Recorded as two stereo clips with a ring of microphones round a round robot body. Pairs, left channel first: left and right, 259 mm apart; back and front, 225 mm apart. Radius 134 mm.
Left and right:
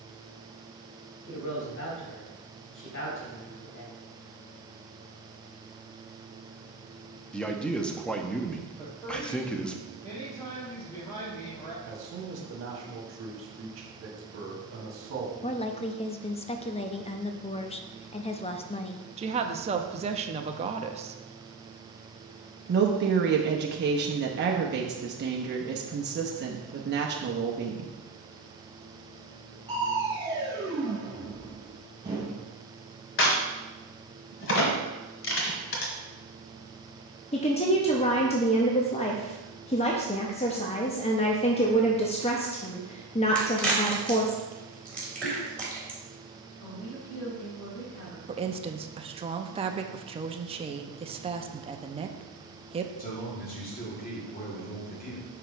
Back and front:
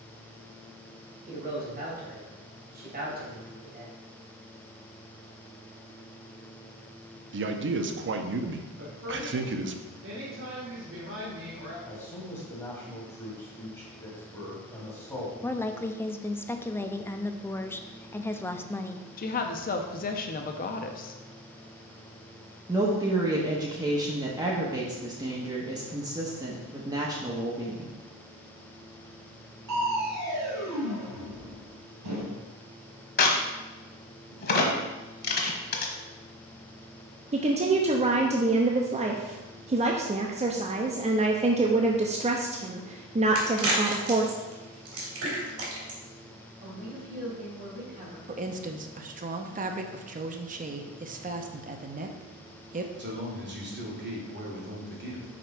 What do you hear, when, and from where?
1.3 s a man speaking: 45° left, 3 m
7.3 s a man speaking: 5° left, 0.7 m
8.8 s a woman speaking: 15° left, 1.7 m
11.9 s a man speaking: 105° right, 1.6 m
15.4 s a woman speaking: 115° left, 0.6 m
19.2 s a woman speaking: 145° right, 0.6 m
22.7 s a woman speaking: 65° right, 0.8 m
29.7 s crushing: 15° right, 2.5 m
33.2 s a crack: 135° left, 1.3 m
37.3 s a woman speaking: 40° left, 0.7 m
43.4 s a crack: 5° left, 3 m
46.6 s a woman speaking: 50° left, 3.5 m
48.3 s a woman speaking: 30° right, 0.6 m
53.0 s a man speaking: 35° left, 2 m